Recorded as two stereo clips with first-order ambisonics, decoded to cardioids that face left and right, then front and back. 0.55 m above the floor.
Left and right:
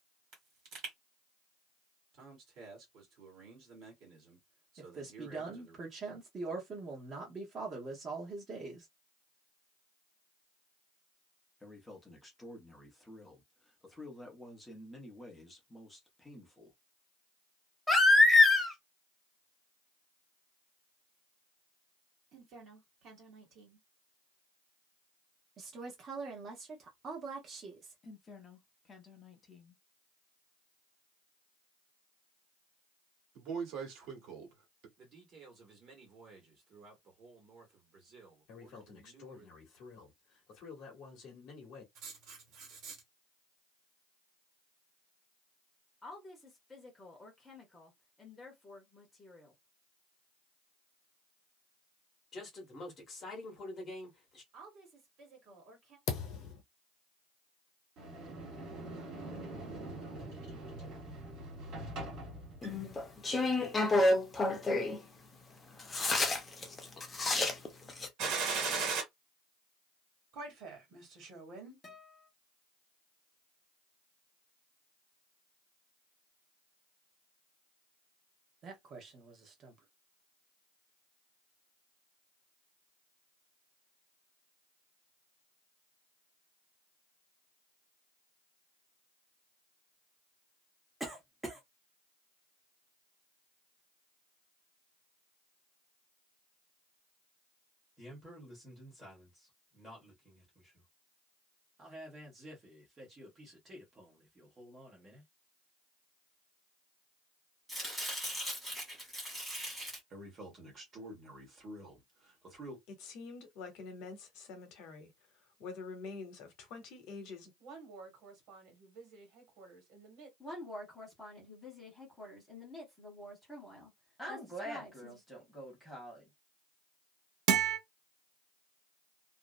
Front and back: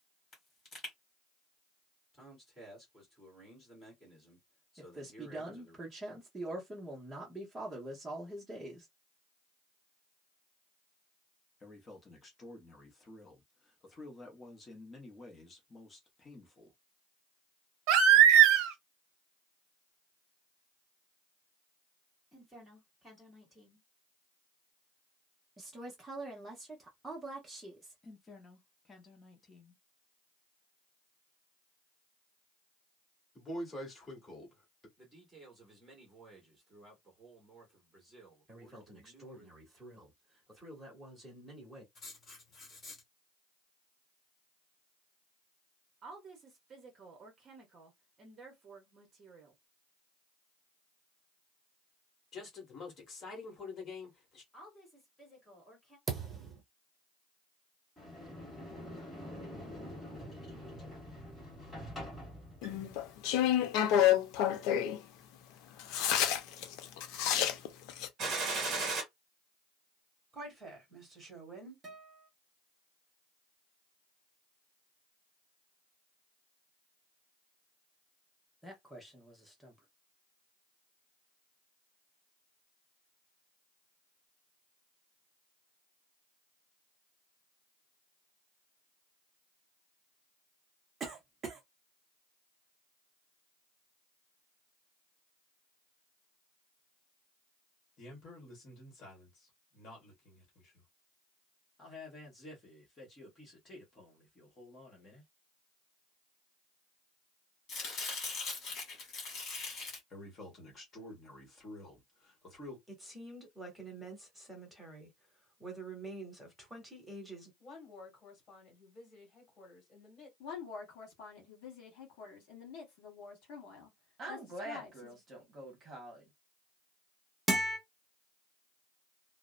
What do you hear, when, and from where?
0.3 s a pop: 65° right, 1.6 m
2.1 s a man speaking: 80° right, 1.7 m
4.8 s a man speaking: 110° right, 0.8 m
11.6 s a man speaking: 20° left, 0.7 m
17.9 s a baby crying: 175° left, 0.6 m
22.3 s a woman speaking: 95° right, 1.4 m
25.6 s a woman speaking: 105° right, 0.7 m
28.0 s a woman speaking: 55° left, 0.6 m
33.4 s a man speaking: 80° right, 1.2 m
35.0 s a man speaking: 105° right, 1.4 m
38.5 s a man speaking: 90° left, 1.0 m
42.0 s writing: 65° right, 1.2 m
46.0 s a woman speaking: 165° left, 0.9 m
52.3 s a man speaking: 35° left, 1.2 m
54.5 s a woman speaking: 75° right, 1.6 m
56.1 s a thud: 110° left, 0.9 m
58.0 s a sliding door: 80° right, 1.5 m
62.6 s chewing: 15° left, 0.5 m
68.2 s a gunshot: 125° right, 1.2 m
70.3 s a woman speaking: 115° right, 1.4 m
71.8 s a guitar: 145° left, 1.2 m
78.6 s a man speaking: 95° right, 0.7 m
91.0 s a cough: 165° right, 0.6 m
98.0 s a man speaking: 10° right, 1.3 m
101.8 s a man speaking: 45° right, 1.2 m
107.7 s chopping: 5° right, 1.5 m
110.1 s a man speaking: 50° right, 1.3 m
112.9 s a woman speaking: 95° left, 1.0 m
117.6 s a woman speaking: 65° right, 1.5 m
120.4 s a woman speaking: 5° left, 1.1 m
124.2 s a woman speaking: 175° left, 1.2 m
127.5 s a guitar: 100° right, 0.6 m